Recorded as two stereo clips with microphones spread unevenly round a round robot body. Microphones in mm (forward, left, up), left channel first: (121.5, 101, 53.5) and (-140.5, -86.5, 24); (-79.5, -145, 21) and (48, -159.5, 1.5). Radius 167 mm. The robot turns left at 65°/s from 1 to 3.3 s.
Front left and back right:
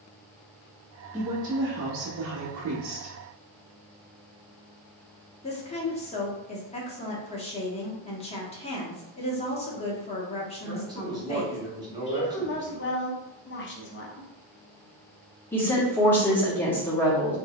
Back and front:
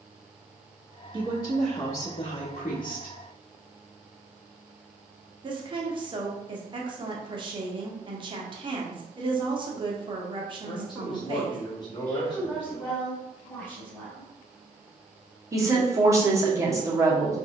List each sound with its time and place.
1.1 s a woman speaking: 70° right, 0.9 m; by 3.2 s 160° left, 0.9 m
5.4 s a woman speaking: 35° right, 1.1 m
10.7 s a man speaking: 175° left, 1.2 m
12.1 s a woman speaking: 90° left, 0.9 m
15.5 s a woman speaking: 50° right, 1.3 m